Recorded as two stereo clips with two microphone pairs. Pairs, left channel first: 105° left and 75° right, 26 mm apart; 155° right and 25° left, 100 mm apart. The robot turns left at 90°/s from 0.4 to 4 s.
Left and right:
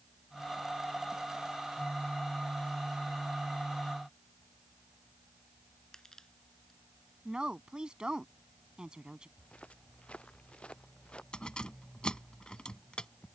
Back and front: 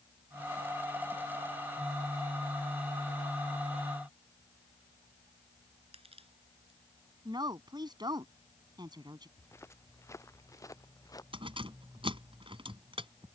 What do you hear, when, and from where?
5.9 s crushing: 40° left
7.2 s a woman speaking: 15° right
9.4 s footsteps: 140° left; by 11.2 s 155° left
11.3 s keys jangling: 50° left